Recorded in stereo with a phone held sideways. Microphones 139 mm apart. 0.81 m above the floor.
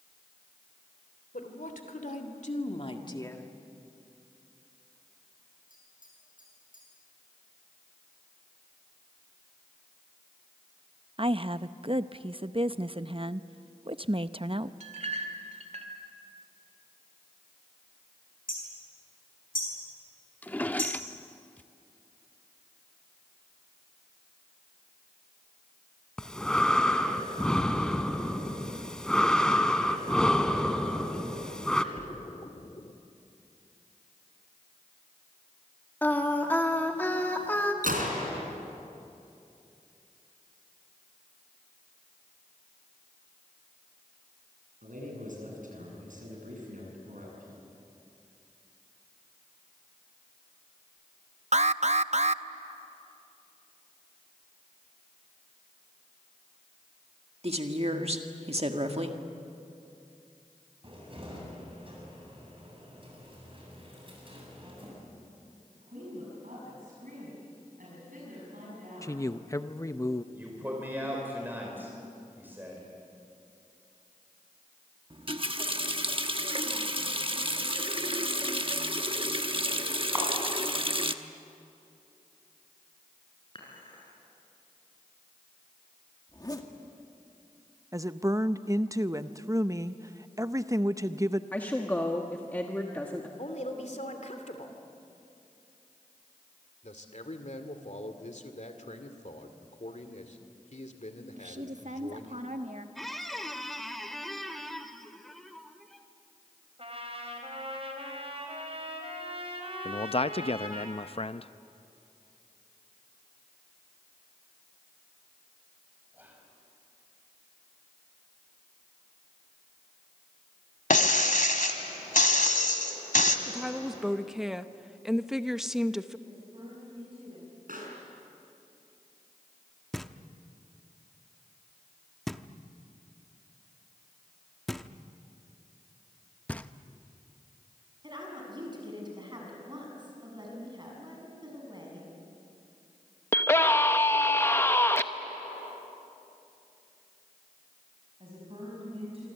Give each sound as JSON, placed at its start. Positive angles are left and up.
{"t": 1.3, "sound": "a woman speaking", "side_deg": 80, "distance_m": 3.5}
{"t": 5.7, "sound": "tapping", "side_deg": 75, "distance_m": 8.5}
{"t": 11.2, "sound": "a woman speaking", "side_deg": -40, "distance_m": 0.6}
{"t": 14.8, "sound": "a clink", "side_deg": -55, "distance_m": 2.5}
{"t": 18.5, "sound": "hammering", "side_deg": 80, "distance_m": 5.5}
{"t": 20.4, "sound": "a drawer", "side_deg": 10, "distance_m": 0.7}
{"t": 26.2, "sound": "breathing", "side_deg": 5, "distance_m": 1.4}
{"t": 31.9, "sound": "a splash", "side_deg": 45, "distance_m": 1.5}
{"t": 36.0, "sound": "singing", "side_deg": 15, "distance_m": 2.0}
{"t": 37.8, "sound": "a gunshot", "side_deg": -75, "distance_m": 4.0}
{"t": 44.8, "sound": "a man speaking", "side_deg": -70, "distance_m": 8.5}
{"t": 51.5, "sound": "an alarm", "side_deg": -55, "distance_m": 0.5}
{"t": 57.4, "sound": "a woman speaking", "side_deg": -50, "distance_m": 1.9}
{"t": 60.8, "sound": "a cupboard door", "side_deg": -40, "distance_m": 7.5}
{"t": 65.7, "sound": "a woman speaking", "side_deg": -75, "distance_m": 7.0}
{"t": 69.0, "sound": "a man speaking", "side_deg": 20, "distance_m": 0.7}
{"t": 70.3, "sound": "a man speaking", "side_deg": -15, "distance_m": 4.0}
{"t": 75.1, "sound": "a running tap", "side_deg": -40, "distance_m": 1.0}
{"t": 80.2, "sound": "a clap", "side_deg": -15, "distance_m": 7.5}
{"t": 83.5, "sound": "dishes clattering", "side_deg": 40, "distance_m": 7.0}
{"t": 86.3, "sound": "a zipper", "side_deg": 30, "distance_m": 2.0}
{"t": 87.9, "sound": "a woman speaking", "side_deg": -25, "distance_m": 0.7}
{"t": 91.5, "sound": "a woman speaking", "side_deg": 10, "distance_m": 1.4}
{"t": 93.4, "sound": "a woman speaking", "side_deg": 55, "distance_m": 2.5}
{"t": 96.8, "sound": "a man speaking", "side_deg": 60, "distance_m": 2.0}
{"t": 101.4, "sound": "a woman speaking", "side_deg": -60, "distance_m": 1.6}
{"t": 103.0, "sound": "a squeak", "side_deg": 0, "distance_m": 1.2}
{"t": 106.8, "sound": "a trumpet", "side_deg": -45, "distance_m": 4.0}
{"t": 109.8, "sound": "a man speaking", "side_deg": 45, "distance_m": 0.5}
{"t": 116.1, "sound": "whispering", "side_deg": -15, "distance_m": 6.0}
{"t": 120.9, "sound": "breaking glass", "side_deg": 75, "distance_m": 1.9}
{"t": 123.5, "sound": "a woman speaking", "side_deg": -5, "distance_m": 0.8}
{"t": 126.3, "sound": "a woman speaking", "side_deg": -40, "distance_m": 7.0}
{"t": 127.7, "sound": "a pop", "side_deg": -85, "distance_m": 6.0}
{"t": 129.9, "sound": "knocking", "side_deg": 0, "distance_m": 0.8}
{"t": 136.5, "sound": "knocking", "side_deg": 10, "distance_m": 0.7}
{"t": 138.0, "sound": "a woman speaking", "side_deg": -35, "distance_m": 6.5}
{"t": 143.3, "sound": "a scream", "side_deg": 15, "distance_m": 1.0}
{"t": 148.2, "sound": "a woman speaking", "side_deg": -45, "distance_m": 5.5}